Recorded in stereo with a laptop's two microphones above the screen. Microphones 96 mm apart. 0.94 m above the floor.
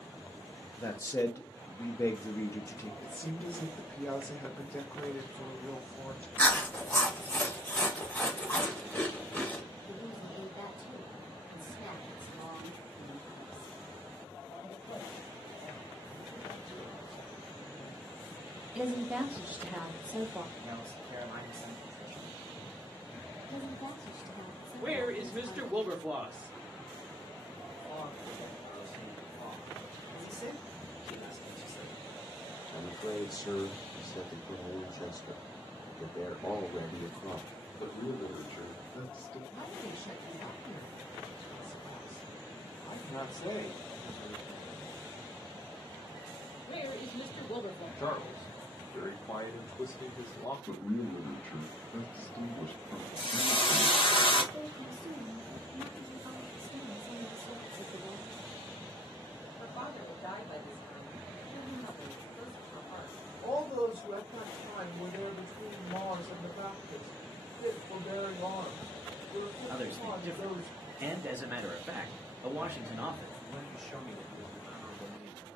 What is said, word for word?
That said, we beg the reader to take it seemed as if the piazza had been decorated for a real fort. It is an advantage to have so far. Where is Mister Wilberfloss? I'm afraid, sir, he said to good old Chester, that they're already across. But real literature, that's the I cannot say. Where is Mister Wilberfloss? Charles, very quiet and twisting his lock. But real literature, that's distinguished from her father will die by this time. All those who at that time were there between Mars and the Baptist, fit for bearing arms. Others think differently. And as a matter of fact, a Washington office. Why don't you show me that?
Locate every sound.
0.8 s a man speaking: 30° left (ahead or behind), 0.6 m
3.0 s a woman speaking: 15° left (ahead or behind), 0.6 m
6.4 s chewing: 15° left (ahead or behind), 0.8 m
9.8 s a woman speaking: 50° left (ahead or behind), 1.5 m
14.5 s a man speaking: 65° left (ahead or behind), 1.5 m
18.8 s a woman speaking: 15° right (ahead or behind), 0.5 m
20.5 s a man speaking: 30° right (ahead or behind), 0.6 m
23.5 s a woman speaking: 45° left (ahead or behind), 0.7 m
24.8 s a woman speaking: 15° right (ahead or behind), 0.7 m
27.8 s a man speaking: 50° left (ahead or behind), 1.4 m
30.1 s a man speaking: 5° left (ahead or behind), 1.1 m
32.7 s a man speaking: 45° left (ahead or behind), 0.8 m
37.8 s a man speaking: 65° left (ahead or behind), 1.2 m
39.5 s a woman speaking: 35° left (ahead or behind), 1.7 m
42.8 s a man speaking: 45° left (ahead or behind), 0.5 m
46.7 s a woman speaking: 70° left (ahead or behind), 0.7 m
48.0 s a man speaking: 35° left (ahead or behind), 0.6 m
50.7 s a man speaking: 15° left (ahead or behind), 0.8 m
53.2 s frying: 65° left (ahead or behind), 0.7 m
54.5 s a woman speaking: 30° right (ahead or behind), 0.5 m
59.6 s a woman speaking: 50° left (ahead or behind), 1.3 m
63.4 s a woman speaking: 55° left (ahead or behind), 1.2 m
69.7 s a man speaking: 20° right (ahead or behind), 0.5 m
73.4 s a man speaking: 5° right (ahead or behind), 1.2 m